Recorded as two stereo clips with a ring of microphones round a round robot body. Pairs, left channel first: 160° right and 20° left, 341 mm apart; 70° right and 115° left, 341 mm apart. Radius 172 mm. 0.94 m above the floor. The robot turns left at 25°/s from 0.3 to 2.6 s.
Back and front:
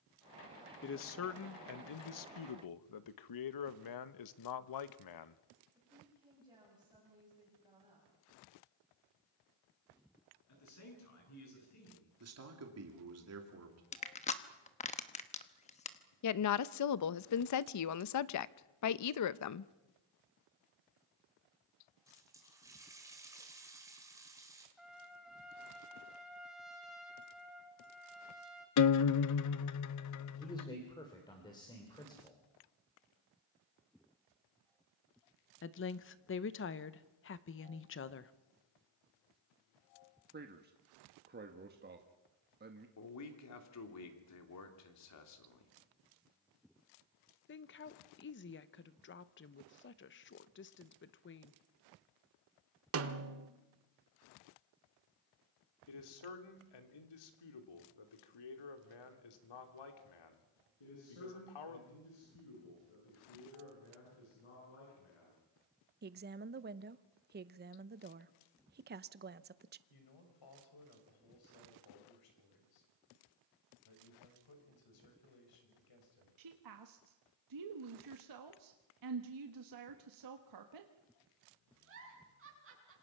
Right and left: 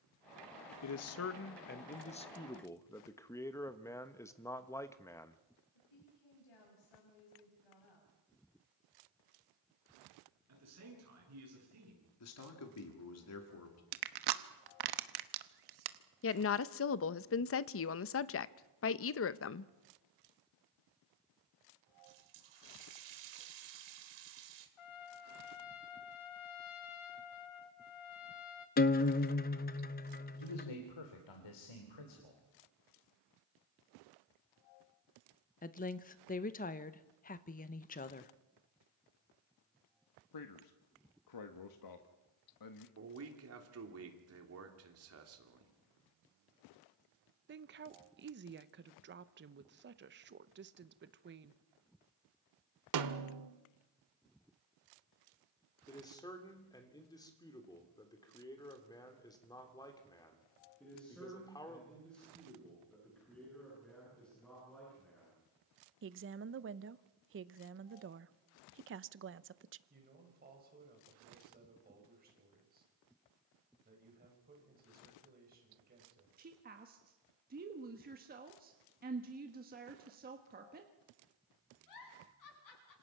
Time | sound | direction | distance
0.8 | a man speaking | 105° right | 1.1 m
5.7 | a woman speaking | 55° right | 6.5 m
10.5 | a man speaking | 160° left | 9.5 m
12.2 | a man speaking | 25° right | 2.5 m
13.9 | crushing | 130° left | 1.2 m
16.2 | a woman speaking | 120° right | 0.7 m
22.1 | a running tap | 105° left | 2.5 m
24.8 | a trumpet | 65° right | 2.5 m
28.8 | a guitar | 130° right | 0.8 m
30.4 | a man speaking | 80° right | 3 m
35.6 | a woman speaking | 125° right | 0.9 m
40.3 | a man speaking | 40° right | 1.3 m
43.0 | a man speaking | 160° left | 3 m
47.5 | a woman speaking | 160° left | 0.9 m
52.9 | a snare drum | 75° left | 1.3 m
55.9 | a man speaking | 145° right | 3 m
60.8 | a man speaking | 155° right | 9.5 m
66.0 | a woman speaking | 75° left | 0.7 m
69.9 | a man speaking | 175° left | 6.5 m
76.4 | a woman speaking | 50° left | 1.3 m
81.9 | a giggle | 30° right | 7.5 m